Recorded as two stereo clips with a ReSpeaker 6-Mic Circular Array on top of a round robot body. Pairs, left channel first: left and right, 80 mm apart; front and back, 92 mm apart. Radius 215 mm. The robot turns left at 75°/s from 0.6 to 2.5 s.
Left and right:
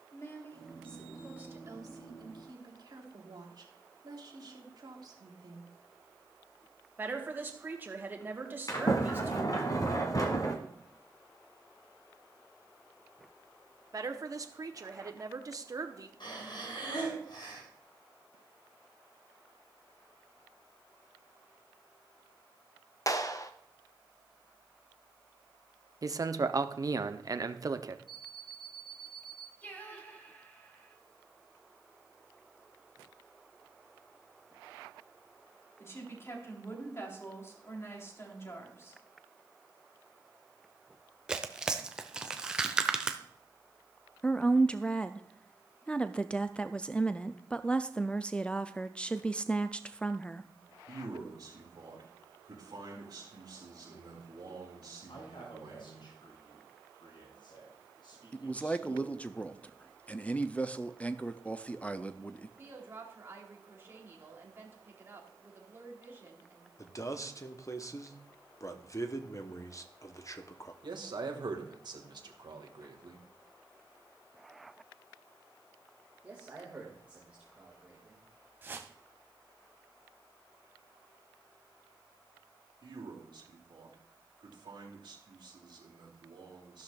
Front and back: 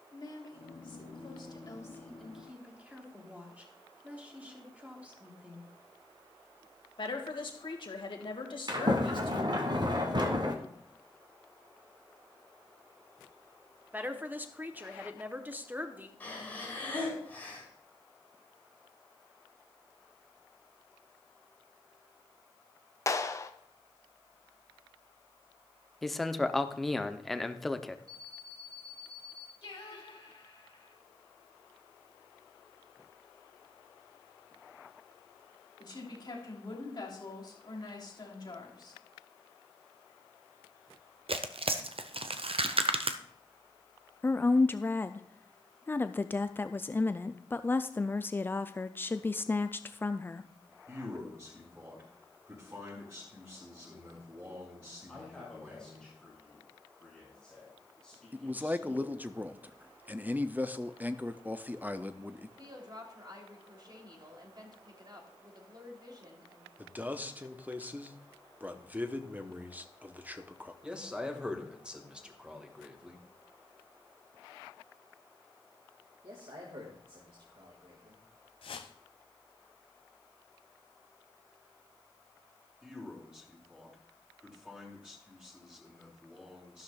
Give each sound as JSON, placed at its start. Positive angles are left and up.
{"t": 0.1, "sound": "a woman speaking", "azimuth_deg": 35, "distance_m": 3.5}
{"t": 7.0, "sound": "a woman speaking", "azimuth_deg": -25, "distance_m": 2.5}
{"t": 8.7, "sound": "a sliding door", "azimuth_deg": 135, "distance_m": 1.2}
{"t": 13.9, "sound": "a woman speaking", "azimuth_deg": -115, "distance_m": 1.4}
{"t": 16.2, "sound": "breathing", "azimuth_deg": 75, "distance_m": 7.0}
{"t": 23.1, "sound": "a clap", "azimuth_deg": 50, "distance_m": 1.1}
{"t": 26.0, "sound": "a man speaking", "azimuth_deg": -85, "distance_m": 1.1}
{"t": 28.1, "sound": "an alarm clock", "azimuth_deg": 80, "distance_m": 7.5}
{"t": 29.6, "sound": "singing", "azimuth_deg": 25, "distance_m": 2.5}
{"t": 35.8, "sound": "a woman speaking", "azimuth_deg": 35, "distance_m": 3.5}
{"t": 41.3, "sound": "tearing paper", "azimuth_deg": -170, "distance_m": 0.7}
{"t": 44.2, "sound": "a woman speaking", "azimuth_deg": 30, "distance_m": 0.8}
{"t": 50.9, "sound": "a man speaking", "azimuth_deg": -120, "distance_m": 4.5}
{"t": 55.1, "sound": "a man speaking", "azimuth_deg": 80, "distance_m": 7.5}
{"t": 58.3, "sound": "a man speaking", "azimuth_deg": 140, "distance_m": 0.9}
{"t": 62.6, "sound": "a woman speaking", "azimuth_deg": -145, "distance_m": 3.0}
{"t": 66.8, "sound": "a man speaking", "azimuth_deg": 115, "distance_m": 1.3}
{"t": 70.8, "sound": "a man speaking", "azimuth_deg": -100, "distance_m": 2.0}
{"t": 76.2, "sound": "a man speaking", "azimuth_deg": -160, "distance_m": 2.5}
{"t": 78.6, "sound": "a whoosh", "azimuth_deg": -25, "distance_m": 0.6}
{"t": 82.8, "sound": "a man speaking", "azimuth_deg": -100, "distance_m": 3.0}